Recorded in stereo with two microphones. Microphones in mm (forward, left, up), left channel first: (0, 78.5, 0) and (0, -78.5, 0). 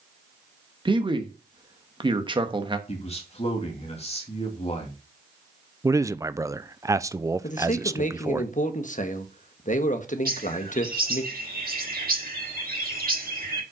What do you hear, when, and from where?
0.8 s a man speaking: 30° right (ahead or behind), 1.4 m
2.9 s a man speaking: 40° left (ahead or behind), 2.5 m
5.8 s a man speaking: 20° right (ahead or behind), 0.7 m
7.4 s a man speaking: 55° left (ahead or behind), 1.3 m
10.2 s a bird: 70° right (ahead or behind), 4 m